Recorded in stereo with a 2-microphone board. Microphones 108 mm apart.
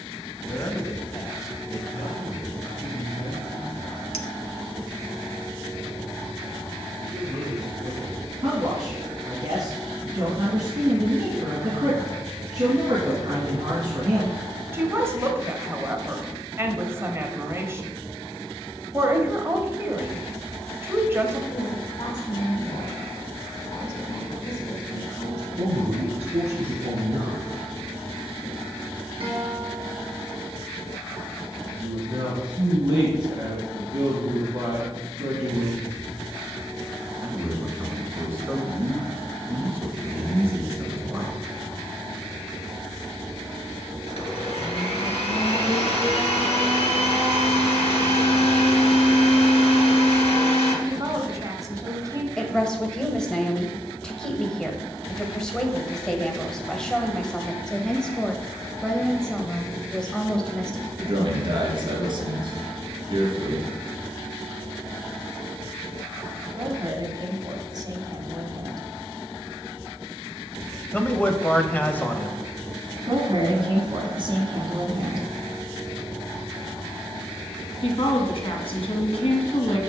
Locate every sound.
0.5 s a man speaking: 35° left (ahead or behind), 1.4 m
1.9 s a man speaking: 50° left (ahead or behind), 2.5 m
4.1 s a clink: 60° left (ahead or behind), 0.9 m
7.0 s a man speaking: 50° right (ahead or behind), 2.5 m
8.4 s a man speaking: 45° right (ahead or behind), 2.0 m
14.7 s a woman speaking: 25° right (ahead or behind), 1.3 m
21.5 s a woman speaking: 55° left (ahead or behind), 2.5 m
25.6 s a man speaking: 75° right (ahead or behind), 4.5 m
29.2 s a guitar: 55° right (ahead or behind), 4 m
31.7 s a man speaking: 35° right (ahead or behind), 3 m
37.2 s a man speaking: 20° right (ahead or behind), 2.5 m
44.1 s a blender: 75° left (ahead or behind), 2.5 m
50.9 s a woman speaking: 35° right (ahead or behind), 1.7 m
52.4 s a woman speaking: 5° left (ahead or behind), 1.4 m
57.7 s a woman speaking: 5° left (ahead or behind), 0.9 m
61.0 s a man speaking: 45° right (ahead or behind), 3.5 m
66.5 s a woman speaking: 40° right (ahead or behind), 1.5 m
70.9 s a man speaking: 15° left (ahead or behind), 1.1 m
73.0 s a woman speaking: 50° right (ahead or behind), 2 m
77.8 s a woman speaking: 65° left (ahead or behind), 2 m